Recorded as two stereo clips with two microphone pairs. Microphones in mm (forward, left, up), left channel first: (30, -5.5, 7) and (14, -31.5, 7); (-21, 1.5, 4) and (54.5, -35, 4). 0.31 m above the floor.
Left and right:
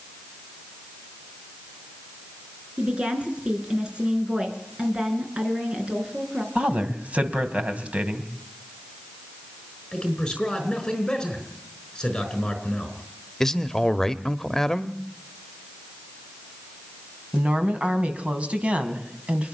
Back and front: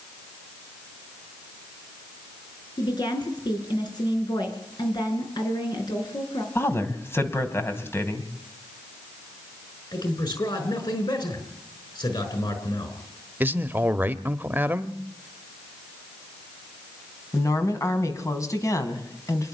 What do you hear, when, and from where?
2.8 s a woman speaking: 175° right, 4.5 m
6.5 s a woman speaking: 150° right, 2.5 m
9.9 s a man speaking: 130° left, 5 m
13.4 s a man speaking: straight ahead, 0.9 m
17.3 s a woman speaking: 160° right, 3 m